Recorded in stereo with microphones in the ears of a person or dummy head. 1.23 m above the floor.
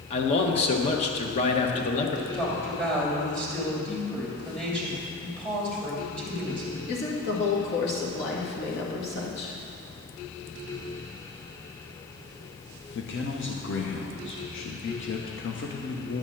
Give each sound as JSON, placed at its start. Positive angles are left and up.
{"t": 0.1, "sound": "a man speaking", "side_deg": 40, "distance_m": 1.3}
{"t": 2.3, "sound": "a woman speaking", "side_deg": 10, "distance_m": 3.0}
{"t": 6.9, "sound": "a woman speaking", "side_deg": 60, "distance_m": 2.5}
{"t": 12.9, "sound": "a man speaking", "side_deg": 55, "distance_m": 1.2}